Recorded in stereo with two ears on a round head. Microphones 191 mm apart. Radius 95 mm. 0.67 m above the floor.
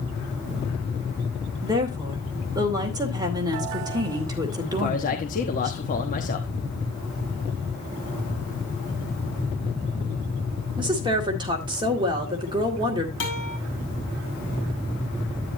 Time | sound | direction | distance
1.6 | a woman speaking | 20° right (ahead or behind) | 2 m
4.7 | a man speaking | 40° left (ahead or behind) | 1.1 m
10.8 | a woman speaking | 25° right (ahead or behind) | 2 m
13.2 | a guitar | 75° left (ahead or behind) | 4.5 m